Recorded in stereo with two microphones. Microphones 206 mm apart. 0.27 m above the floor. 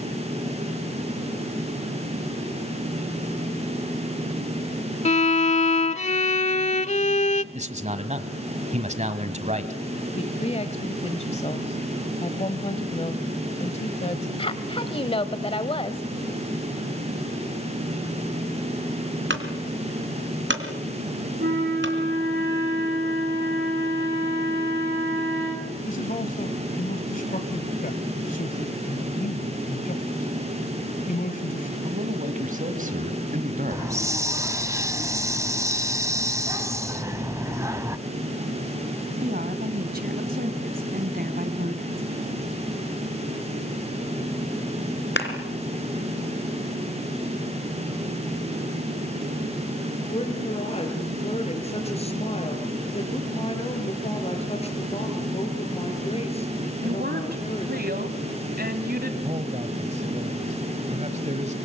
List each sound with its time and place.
5.0 s a violin: 35° left (ahead or behind), 0.6 m
7.5 s a man speaking: 35° right (ahead or behind), 1.4 m
10.2 s a woman speaking: 30° left (ahead or behind), 1.1 m
14.4 s a woman speaking: 25° left (ahead or behind), 1.3 m
19.3 s a clunk: 65° right (ahead or behind), 3 m
21.4 s a flute: 50° right (ahead or behind), 6 m
25.8 s a man speaking: 40° left (ahead or behind), 1.2 m
31.8 s a man speaking: 40° right (ahead or behind), 2 m
33.7 s a hiss: 15° right (ahead or behind), 0.9 m
39.2 s a woman speaking: 45° right (ahead or behind), 1.8 m
45.2 s a clap: 55° left (ahead or behind), 3.5 m
50.1 s a woman speaking: 30° left (ahead or behind), 4.5 m
56.8 s a woman speaking: 50° right (ahead or behind), 2 m
59.2 s a man speaking: 35° right (ahead or behind), 1.3 m